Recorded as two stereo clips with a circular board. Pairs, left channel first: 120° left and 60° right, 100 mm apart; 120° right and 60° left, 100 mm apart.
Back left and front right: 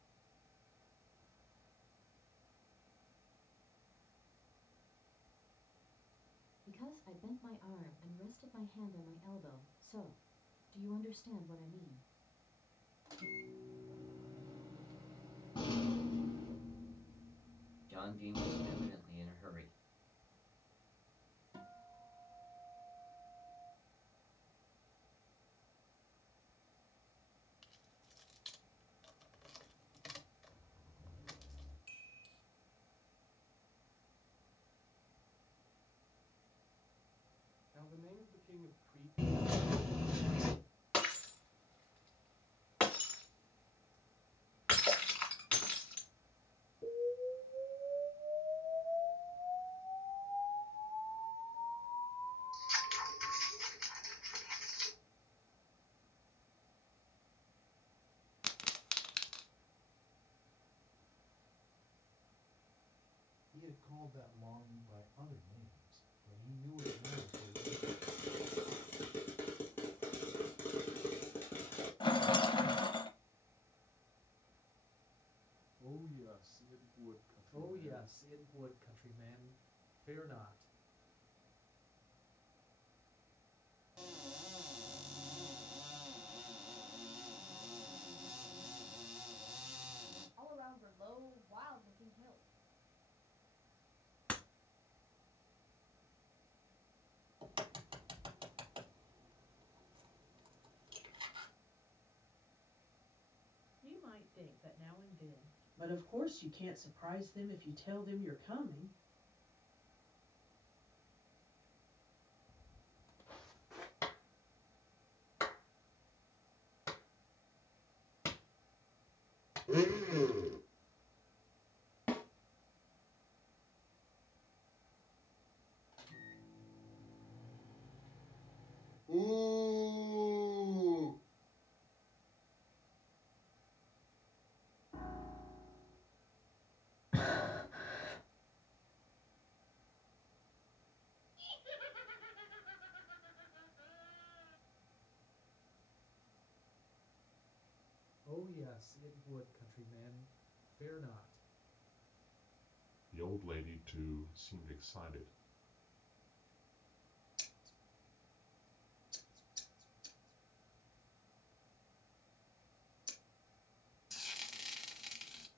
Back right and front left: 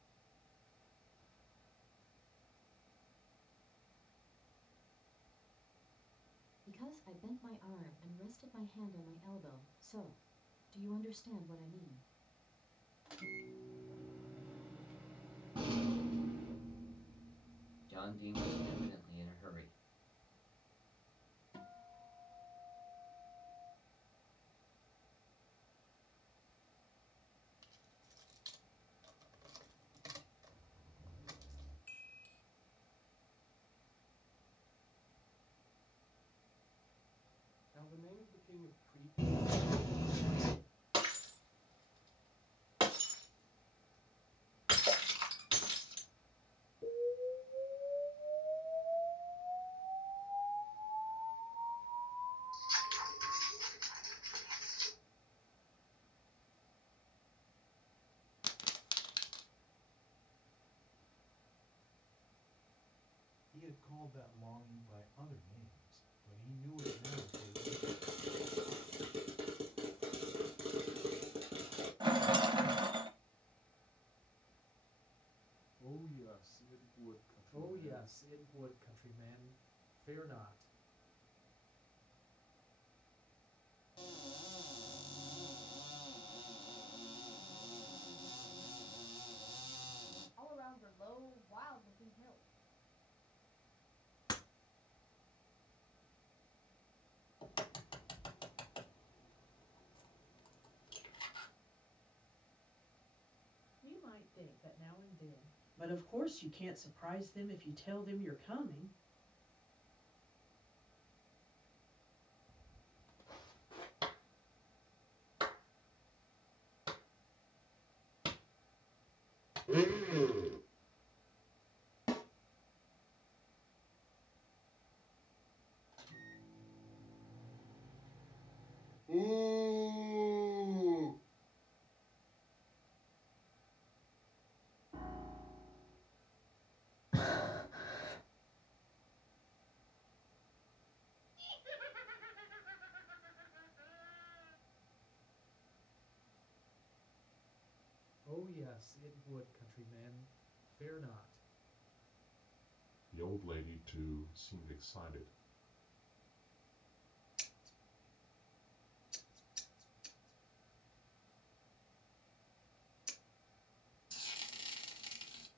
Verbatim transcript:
Because I bent my arm and rested my hand on my elbow, so. Do you understand what I mean? John Dean was evidently in a hurry. Now the name of the king of Crete... He had called that longing by other names, but he knew it now for Oh yes, it would, countryman. Oh yes, it would, countryman. Fear not. All around were low, wild-looking hills. You might think that now and then. But of course you can't surprise them if you tell them you're coming. Ooh. Oh yes, it would, countryman. Fear not. The old lady, too, seemed excited.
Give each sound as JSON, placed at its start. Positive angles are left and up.
{"t": 6.7, "sound": "a woman speaking", "azimuth_deg": 165, "distance_m": 0.9}
{"t": 13.1, "sound": "a microwave", "azimuth_deg": -15, "distance_m": 1.2}
{"t": 15.6, "sound": "a rattle", "azimuth_deg": 85, "distance_m": 1.2}
{"t": 17.9, "sound": "a man speaking", "azimuth_deg": -110, "distance_m": 1.9}
{"t": 21.5, "sound": "a guitar", "azimuth_deg": -95, "distance_m": 1.6}
{"t": 27.6, "sound": "keys jangling", "azimuth_deg": 30, "distance_m": 0.7}
{"t": 31.9, "sound": "a chime", "azimuth_deg": -50, "distance_m": 0.9}
{"t": 37.7, "sound": "a man speaking", "azimuth_deg": -125, "distance_m": 1.4}
{"t": 39.2, "sound": "a bird", "azimuth_deg": -135, "distance_m": 1.6}
{"t": 40.9, "sound": "breaking glass", "azimuth_deg": 40, "distance_m": 2.0}
{"t": 46.8, "sound": "an explosion", "azimuth_deg": 95, "distance_m": 2.5}
{"t": 52.5, "sound": "scissors", "azimuth_deg": 25, "distance_m": 2.5}
{"t": 58.4, "sound": "a pop", "azimuth_deg": -160, "distance_m": 0.6}
{"t": 63.5, "sound": "a man speaking", "azimuth_deg": -40, "distance_m": 1.5}
{"t": 66.8, "sound": "a pop", "azimuth_deg": 50, "distance_m": 1.7}
{"t": 72.0, "sound": "a rattle", "azimuth_deg": 90, "distance_m": 0.6}
{"t": 75.8, "sound": "a man speaking", "azimuth_deg": -85, "distance_m": 1.6}
{"t": 77.5, "sound": "a man speaking", "azimuth_deg": 10, "distance_m": 1.7}
{"t": 84.0, "sound": "a cupboard door", "azimuth_deg": -140, "distance_m": 1.1}
{"t": 90.4, "sound": "a woman speaking", "azimuth_deg": -85, "distance_m": 1.8}
{"t": 94.3, "sound": "breaking glass", "azimuth_deg": -165, "distance_m": 0.7}
{"t": 97.4, "sound": "a crack", "azimuth_deg": -90, "distance_m": 0.8}
{"t": 103.8, "sound": "a woman speaking", "azimuth_deg": -130, "distance_m": 1.4}
{"t": 105.8, "sound": "a woman speaking", "azimuth_deg": -25, "distance_m": 1.5}
{"t": 112.5, "sound": "footsteps", "azimuth_deg": 100, "distance_m": 0.8}
{"t": 114.0, "sound": "a clap", "azimuth_deg": 65, "distance_m": 1.2}
{"t": 119.7, "sound": "a blender", "azimuth_deg": -5, "distance_m": 0.6}
{"t": 122.1, "sound": "a snare drum", "azimuth_deg": -165, "distance_m": 0.8}
{"t": 125.9, "sound": "a microwave", "azimuth_deg": 90, "distance_m": 2.5}
{"t": 129.1, "sound": "a shout", "azimuth_deg": 130, "distance_m": 1.1}
{"t": 134.9, "sound": "a piano", "azimuth_deg": 80, "distance_m": 1.7}
{"t": 137.1, "sound": "breathing", "azimuth_deg": -165, "distance_m": 1.2}
{"t": 141.4, "sound": "laughter", "azimuth_deg": 105, "distance_m": 1.7}
{"t": 148.2, "sound": "a man speaking", "azimuth_deg": 130, "distance_m": 1.4}
{"t": 153.1, "sound": "a man speaking", "azimuth_deg": -130, "distance_m": 2.0}
{"t": 157.4, "sound": "scissors", "azimuth_deg": -20, "distance_m": 1.0}
{"t": 164.1, "sound": "frying", "azimuth_deg": -145, "distance_m": 0.9}